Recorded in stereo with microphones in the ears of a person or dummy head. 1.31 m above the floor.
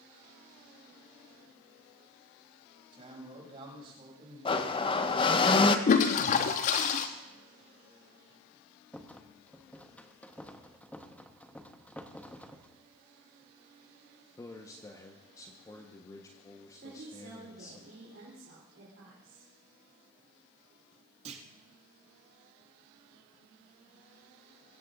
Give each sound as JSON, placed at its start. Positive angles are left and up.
{"t": 2.9, "sound": "a man speaking", "side_deg": -30, "distance_m": 7.0}
{"t": 4.5, "sound": "a blender", "side_deg": 30, "distance_m": 0.8}
{"t": 5.9, "sound": "a toilet flushing", "side_deg": 45, "distance_m": 1.1}
{"t": 8.9, "sound": "a rattle", "side_deg": 5, "distance_m": 1.2}
{"t": 14.4, "sound": "a man speaking", "side_deg": 20, "distance_m": 1.2}
{"t": 16.8, "sound": "a woman speaking", "side_deg": -55, "distance_m": 3.5}
{"t": 21.2, "sound": "a clunk", "side_deg": -35, "distance_m": 2.0}